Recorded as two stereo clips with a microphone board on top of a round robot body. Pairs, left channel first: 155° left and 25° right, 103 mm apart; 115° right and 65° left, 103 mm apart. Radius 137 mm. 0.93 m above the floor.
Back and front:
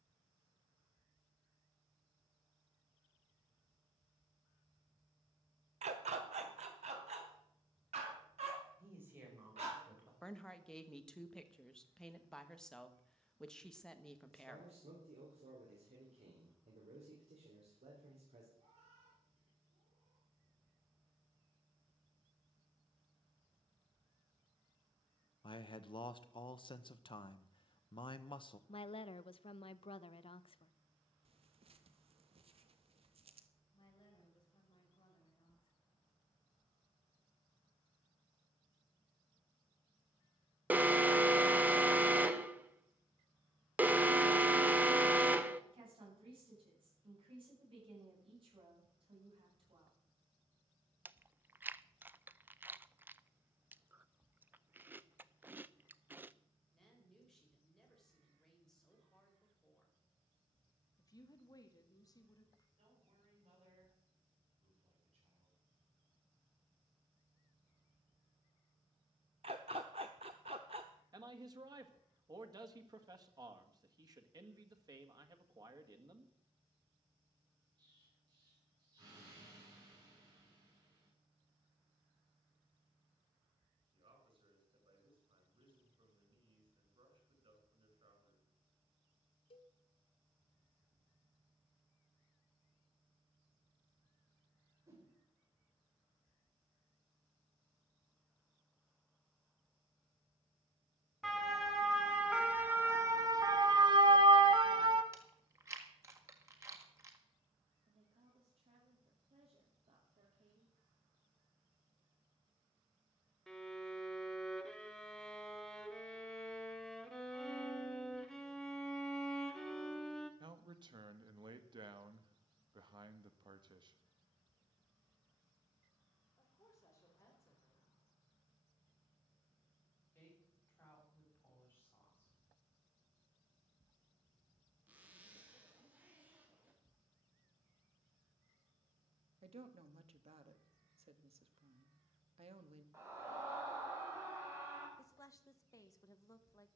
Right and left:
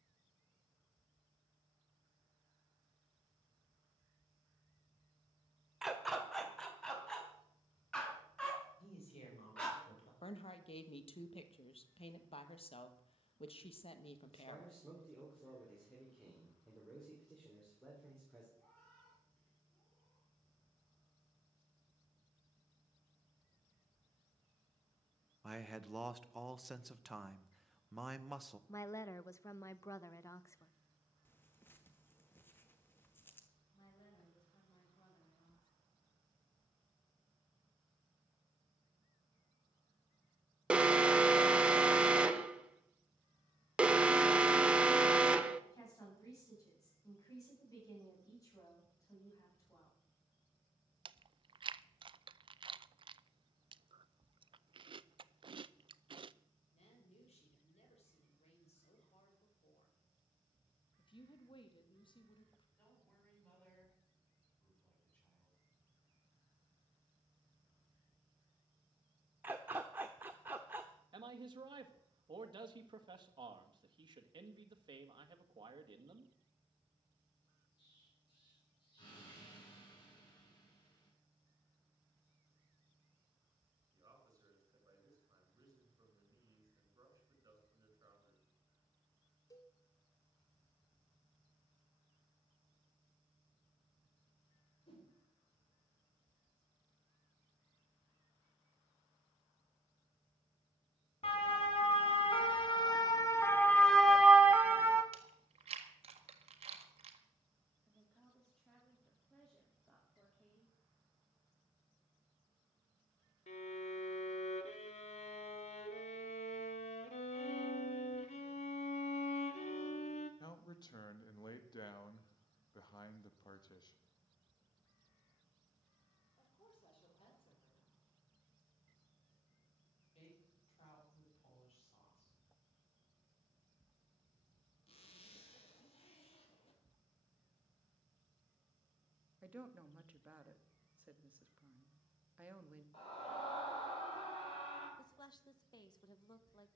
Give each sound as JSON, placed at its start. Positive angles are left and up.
{"t": 5.8, "sound": "a dog barking", "azimuth_deg": -20, "distance_m": 1.1}
{"t": 8.8, "sound": "a woman speaking", "azimuth_deg": -90, "distance_m": 5.0}
{"t": 10.2, "sound": "a woman speaking", "azimuth_deg": -120, "distance_m": 1.6}
{"t": 14.3, "sound": "a man speaking", "azimuth_deg": -30, "distance_m": 4.0}
{"t": 18.6, "sound": "a cat meowing", "azimuth_deg": -40, "distance_m": 7.0}
{"t": 25.4, "sound": "a man speaking", "azimuth_deg": 155, "distance_m": 1.0}
{"t": 28.7, "sound": "a woman speaking", "azimuth_deg": -175, "distance_m": 0.7}
{"t": 31.2, "sound": "tearing paper", "azimuth_deg": -45, "distance_m": 1.3}
{"t": 33.7, "sound": "a woman speaking", "azimuth_deg": -160, "distance_m": 6.5}
{"t": 40.7, "sound": "an alarm", "azimuth_deg": 10, "distance_m": 1.4}
{"t": 45.7, "sound": "a woman speaking", "azimuth_deg": -55, "distance_m": 8.5}
{"t": 51.0, "sound": "chewing", "azimuth_deg": 45, "distance_m": 0.6}
{"t": 56.7, "sound": "a woman speaking", "azimuth_deg": -115, "distance_m": 5.5}
{"t": 61.0, "sound": "a woman speaking", "azimuth_deg": -150, "distance_m": 1.8}
{"t": 62.8, "sound": "a man speaking", "azimuth_deg": -40, "distance_m": 8.5}
{"t": 69.4, "sound": "a dog barking", "azimuth_deg": 0, "distance_m": 0.6}
{"t": 71.1, "sound": "a man speaking", "azimuth_deg": 25, "distance_m": 1.7}
{"t": 77.8, "sound": "an explosion", "azimuth_deg": -70, "distance_m": 9.0}
{"t": 83.9, "sound": "a man speaking", "azimuth_deg": 10, "distance_m": 6.5}
{"t": 89.5, "sound": "a cowbell", "azimuth_deg": -170, "distance_m": 1.8}
{"t": 94.9, "sound": "a whoosh", "azimuth_deg": -85, "distance_m": 5.5}
{"t": 101.2, "sound": "a siren", "azimuth_deg": -115, "distance_m": 3.5}
{"t": 105.1, "sound": "chewing", "azimuth_deg": 40, "distance_m": 1.5}
{"t": 107.9, "sound": "a woman speaking", "azimuth_deg": -30, "distance_m": 3.0}
{"t": 113.5, "sound": "a violin", "azimuth_deg": -120, "distance_m": 0.9}
{"t": 120.4, "sound": "a man speaking", "azimuth_deg": -65, "distance_m": 1.2}
{"t": 126.4, "sound": "a woman speaking", "azimuth_deg": -145, "distance_m": 5.0}
{"t": 130.2, "sound": "a woman speaking", "azimuth_deg": -130, "distance_m": 8.0}
{"t": 134.9, "sound": "a zipper", "azimuth_deg": -95, "distance_m": 2.5}
{"t": 139.4, "sound": "a woman speaking", "azimuth_deg": -10, "distance_m": 1.5}
{"t": 142.9, "sound": "a scream", "azimuth_deg": -85, "distance_m": 6.0}
{"t": 145.0, "sound": "a woman speaking", "azimuth_deg": -150, "distance_m": 1.6}